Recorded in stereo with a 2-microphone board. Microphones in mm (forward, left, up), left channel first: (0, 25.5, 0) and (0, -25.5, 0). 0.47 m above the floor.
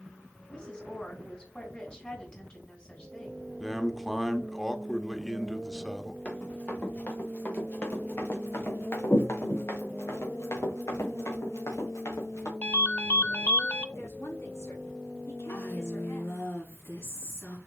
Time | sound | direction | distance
0.5 | a woman speaking | 20° left (ahead or behind) | 3.5 m
3.6 | a man speaking | centre (ahead or behind) | 1.0 m
6.2 | running footsteps | 25° left (ahead or behind) | 3.5 m
12.6 | a ringtone | 35° left (ahead or behind) | 0.6 m
13.9 | a woman speaking | 60° left (ahead or behind) | 4 m
15.5 | a woman speaking | 55° left (ahead or behind) | 4.5 m